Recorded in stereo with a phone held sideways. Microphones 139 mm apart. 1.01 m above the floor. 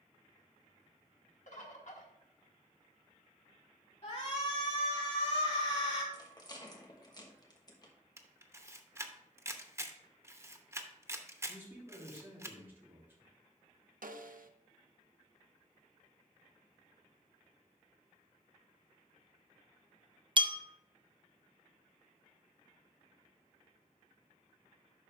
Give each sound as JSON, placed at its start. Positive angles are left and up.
{"t": 1.5, "sound": "a bird", "side_deg": 60, "distance_m": 1.2}
{"t": 4.0, "sound": "a shout", "side_deg": 55, "distance_m": 2.5}
{"t": 6.1, "sound": "a rattle", "side_deg": 30, "distance_m": 1.2}
{"t": 8.2, "sound": "a camera shutter", "side_deg": -20, "distance_m": 0.8}
{"t": 11.5, "sound": "a man speaking", "side_deg": -15, "distance_m": 2.5}
{"t": 14.0, "sound": "a snare drum", "side_deg": -85, "distance_m": 0.6}
{"t": 20.4, "sound": "a bell", "side_deg": -35, "distance_m": 0.6}